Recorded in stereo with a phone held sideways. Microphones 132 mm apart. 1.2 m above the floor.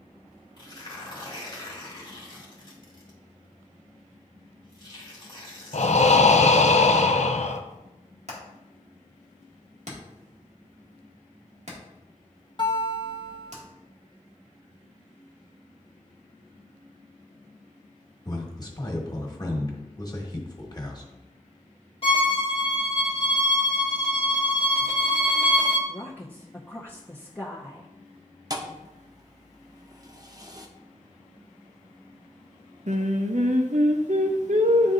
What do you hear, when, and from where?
0.6 s tearing paper: 35° left (ahead or behind), 2.5 m
5.7 s breathing: 55° left (ahead or behind), 0.6 m
8.3 s hammering: 55° right (ahead or behind), 1.9 m
12.6 s a guitar: 35° left (ahead or behind), 1.1 m
18.2 s a man speaking: 30° left (ahead or behind), 1.4 m
22.0 s a violin: 45° left (ahead or behind), 1.2 m
25.9 s a woman speaking: 15° left (ahead or behind), 0.7 m
28.5 s a thud: 25° right (ahead or behind), 0.7 m
32.9 s singing: 60° right (ahead or behind), 0.6 m